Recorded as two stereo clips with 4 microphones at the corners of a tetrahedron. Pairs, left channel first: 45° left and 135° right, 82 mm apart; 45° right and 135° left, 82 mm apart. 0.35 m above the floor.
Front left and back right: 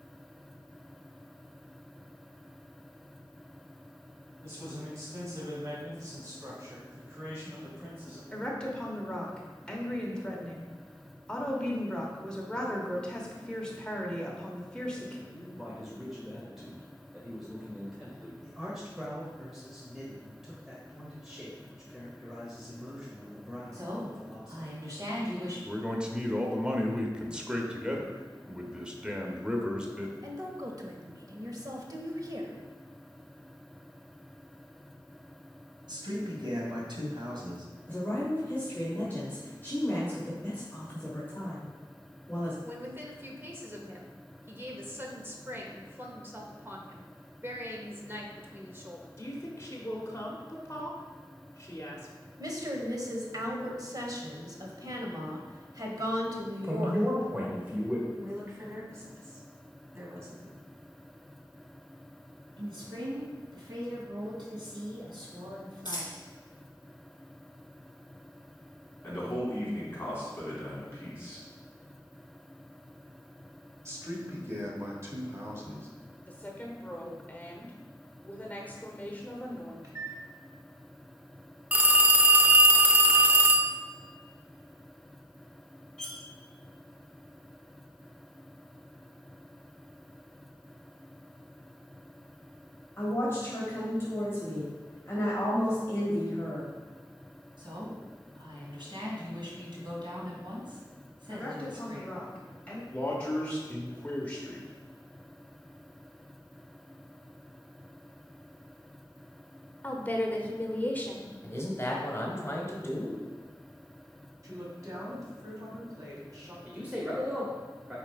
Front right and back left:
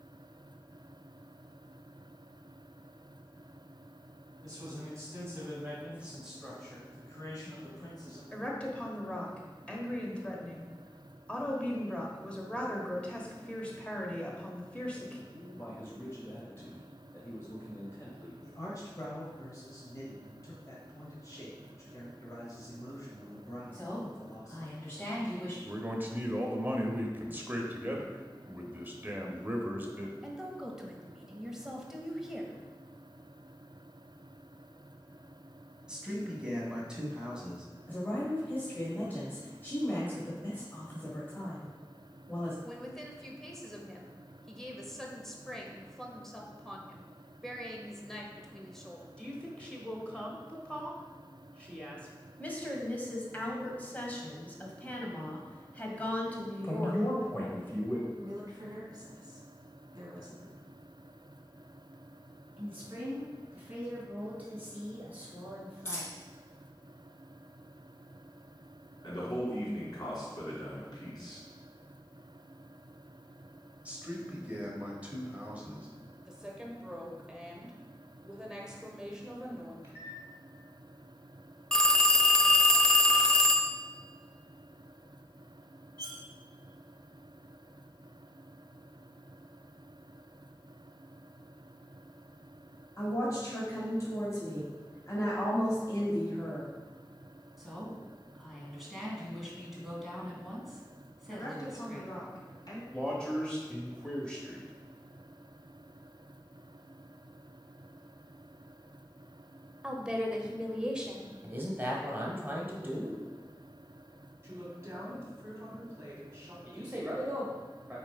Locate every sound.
4.4 s a man speaking: 175° left, 3 m; by 8.2 s 45° right, 2 m
8.3 s a woman speaking: 5° right, 1.2 m
15.3 s a man speaking: 50° right, 1.5 m
18.4 s a man speaking: 55° right, 1.5 m
23.7 s a woman speaking: 105° right, 1.3 m
25.7 s a man speaking: 155° left, 0.9 m
30.2 s a woman speaking: 145° right, 1.2 m
35.9 s a man speaking: 145° right, 2.0 m
37.9 s a woman speaking: straight ahead, 1.5 m
42.6 s a woman speaking: 125° right, 1.1 m
49.2 s a woman speaking: 25° left, 1.1 m
52.4 s a woman speaking: 110° right, 1.4 m
56.6 s a man speaking: 80° right, 1.7 m
58.2 s a woman speaking: 170° left, 2.5 m
62.6 s a woman speaking: 155° right, 3 m
65.8 s a dropped coin: 10° left, 3 m
69.0 s a man speaking: 15° right, 3 m
73.8 s a man speaking: 165° right, 1.5 m
76.2 s a woman speaking: 70° left, 1.2 m
79.8 s a microwave: 175° right, 1.8 m
81.7 s a phone ringing: 105° right, 0.6 m
86.0 s cutlery clinking: 125° left, 0.8 m
93.0 s a woman speaking: 5° right, 1.6 m
97.6 s a woman speaking: 135° right, 2.5 m
101.3 s a woman speaking: 25° right, 2.5 m
102.9 s a man speaking: 15° left, 1.1 m
109.8 s a woman speaking: 70° left, 0.9 m
111.4 s a man speaking: 85° left, 1.1 m
114.4 s a woman speaking: 175° right, 2.5 m
116.7 s a man speaking: 170° left, 1.3 m